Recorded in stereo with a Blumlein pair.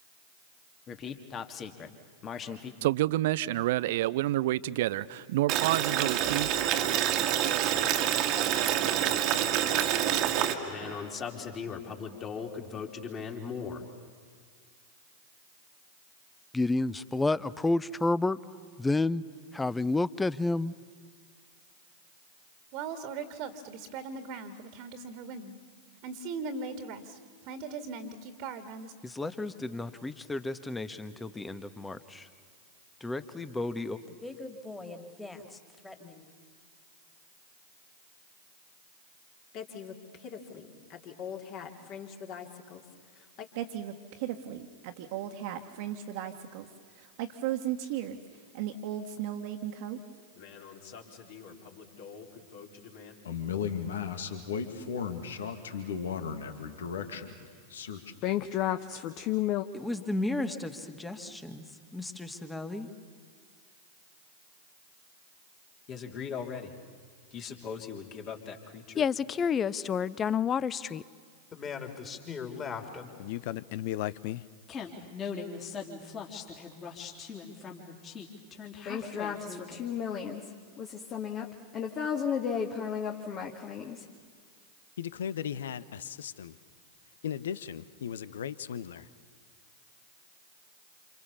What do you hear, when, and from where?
0.9 s a man speaking: 25° left, 2 m
2.8 s a man speaking: 55° right, 0.5 m
5.5 s boiling: 40° right, 1.9 m
10.7 s a man speaking: 30° left, 4 m
16.5 s a man speaking: 10° left, 0.6 m
22.7 s a woman speaking: 40° right, 2 m
29.0 s a man speaking: 10° left, 1.4 m
34.1 s a woman speaking: 10° left, 3 m
39.5 s a woman speaking: 40° left, 3.5 m
43.5 s a woman speaking: 50° right, 1.9 m
50.3 s a man speaking: 55° left, 4.5 m
53.2 s a man speaking: 65° left, 2.5 m
58.2 s a woman speaking: 40° left, 0.7 m
59.7 s a woman speaking: 10° left, 2 m
65.9 s a man speaking: 35° left, 3.5 m
69.0 s a woman speaking: 25° left, 0.7 m
71.5 s a man speaking: 25° left, 4 m
73.2 s a man speaking: 50° left, 0.6 m
74.7 s a woman speaking: 25° left, 3.5 m
78.8 s a woman speaking: 35° left, 2 m
85.0 s a man speaking: 60° left, 0.9 m